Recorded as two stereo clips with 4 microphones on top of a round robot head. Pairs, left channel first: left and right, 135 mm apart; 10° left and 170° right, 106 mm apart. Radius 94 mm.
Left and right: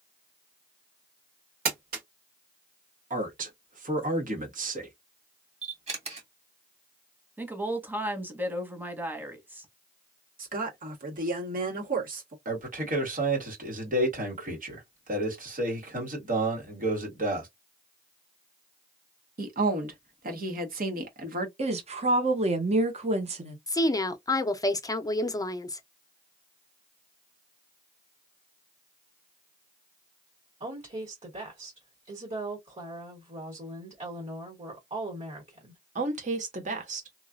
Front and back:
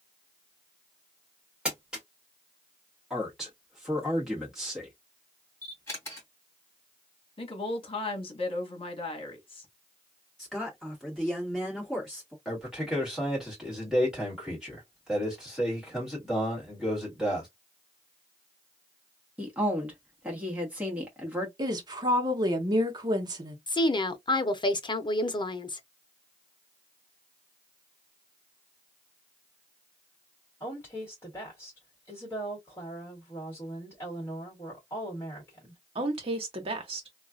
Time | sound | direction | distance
1.6 | crumpling | 85° right | 1.6 m
3.1 | a man speaking | 80° right | 1.4 m
5.6 | a camera shutter | 55° right | 2.5 m
7.4 | a woman speaking | 15° right | 1.3 m
10.4 | a woman speaking | 75° right | 1.8 m
12.4 | a man speaking | 80° right | 2 m
19.4 | a woman speaking | 90° right | 1.2 m
21.6 | a woman speaking | 120° right | 1.0 m
23.7 | a woman speaking | 35° left | 0.7 m
30.6 | a woman speaking | 60° right | 2.0 m
36.0 | a woman speaking | 125° right | 1.0 m